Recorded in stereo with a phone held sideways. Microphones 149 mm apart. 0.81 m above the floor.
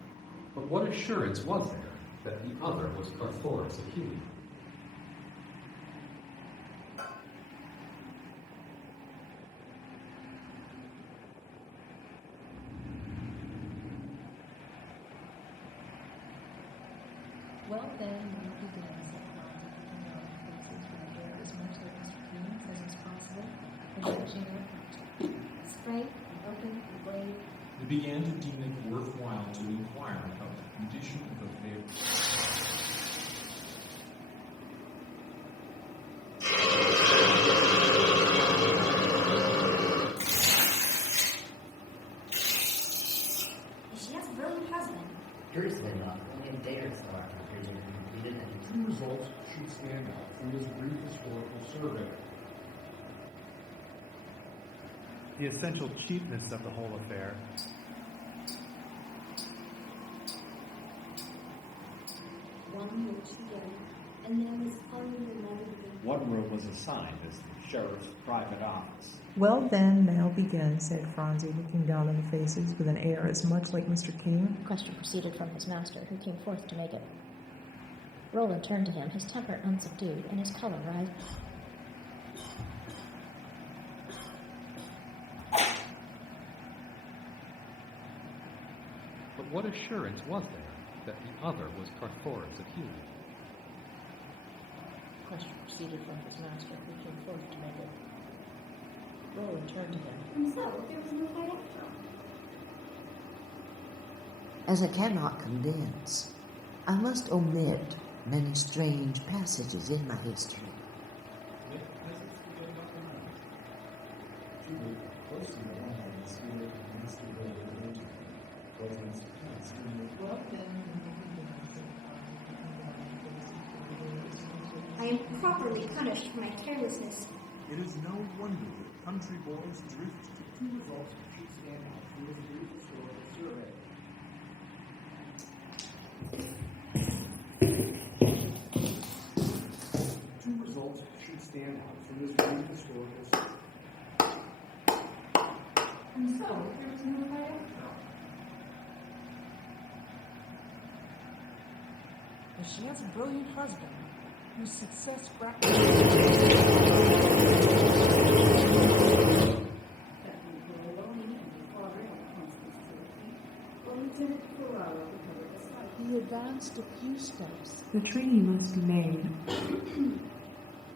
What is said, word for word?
But what assurance was there that the other was Carthoris Achille? Well, then, what he did is that as much of his feelings as was possible, and touching her heart. Straight and open and brave. He began to deem it worthwhile to inquire about the condition of the favorite. She has a brilliant husband. Curiously enough, only a day or so after the vision had completed, and two results should stand out from his brief historical survey. The essential cheapness of the whole affair, one or two together, and there was only another. One room was assigned as the sheriff's private office. Well then, now begin, said Phronsie, looking down on the faces with an air as much like Mister King. The question proceeded from his master, who came forth to make it. Roland turned to him, his temper unsubdued, and his color rising. But what assurance was there that the other was Carthoris Achille? The question proceeded from his master, who came forth to make it. Roland turned to him. And so, there was no fight after all. As I cannot condense, I must omit many strange passages in my history. I am properly punished for my carelessness. It is no wonder that country boys drift to two results that should stand out from this brief historical survey. Two results should stand out from this brief historical survey. And so, there was no fight after all. She has a brilliant husband whose success grapples. He advanced a few steps. The treaty must be made.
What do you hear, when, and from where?
0.6 s a man speaking: 25° right (ahead or behind), 1.6 m; by 4.3 s 50° left (ahead or behind), 3.5 m
7.0 s a bell: 50° right (ahead or behind), 3 m
12.5 s snoring: 5° left (ahead or behind), 3.5 m
17.6 s a woman speaking: 30° right (ahead or behind), 1.2 m
24.0 s tape being pulled: 35° left (ahead or behind), 1.0 m
25.6 s a woman speaking: 35° left (ahead or behind), 1.4 m
27.8 s a man speaking: 5° left (ahead or behind), 3.5 m
31.9 s a splash: 30° right (ahead or behind), 1.1 m
36.4 s a hiss: 25° left (ahead or behind), 3 m
40.2 s tearing paper: 50° right (ahead or behind), 4.5 m
43.9 s a woman speaking: 5° left (ahead or behind), 4.5 m
45.5 s a man speaking: 80° left, 3 m
48.6 s a man speaking: 30° left (ahead or behind), 4 m
55.4 s a man speaking: 15° right (ahead or behind), 0.6 m
57.6 s ticking: 40° right (ahead or behind), 2 m
62.6 s a woman speaking: 40° right (ahead or behind), 3.5 m
66.0 s a man speaking: 55° left (ahead or behind), 1.1 m
69.4 s a woman speaking: 20° right (ahead or behind), 0.5 m
74.6 s a woman speaking: 30° right (ahead or behind), 0.5 m
81.2 s a cough: 10° right (ahead or behind), 1.7 m
85.4 s a crack: 45° left (ahead or behind), 0.9 m
89.4 s a man speaking: 5° left (ahead or behind), 0.5 m
95.2 s a woman speaking: 40° right (ahead or behind), 0.9 m
100.3 s a woman speaking: 50° left (ahead or behind), 2.5 m
104.7 s a woman speaking: 25° right (ahead or behind), 0.6 m
111.6 s a man speaking: 60° right (ahead or behind), 2.5 m
114.6 s a man speaking: 50° left (ahead or behind), 2.5 m
120.1 s a woman speaking: 50° right (ahead or behind), 1.7 m
125.0 s a woman speaking: 60° right (ahead or behind), 1.5 m
127.7 s a man speaking: 20° left (ahead or behind), 0.8 m
130.6 s a man speaking: 65° left (ahead or behind), 1.9 m
135.4 s footsteps: 10° right (ahead or behind), 1.9 m; by 140.2 s centre (ahead or behind), 2.0 m
140.4 s a man speaking: 75° left (ahead or behind), 2 m
142.4 s a clap: 65° left (ahead or behind), 0.6 m
146.1 s a woman speaking: 30° left (ahead or behind), 3.5 m
152.6 s a woman speaking: 35° left (ahead or behind), 0.7 m
155.6 s frying: 60° right (ahead or behind), 1.8 m
160.2 s a woman speaking: 80° left, 3.5 m
166.0 s a woman speaking: 30° right (ahead or behind), 0.5 m
167.9 s a woman speaking: 15° right (ahead or behind), 0.7 m
169.5 s a cough: 5° left (ahead or behind), 2.5 m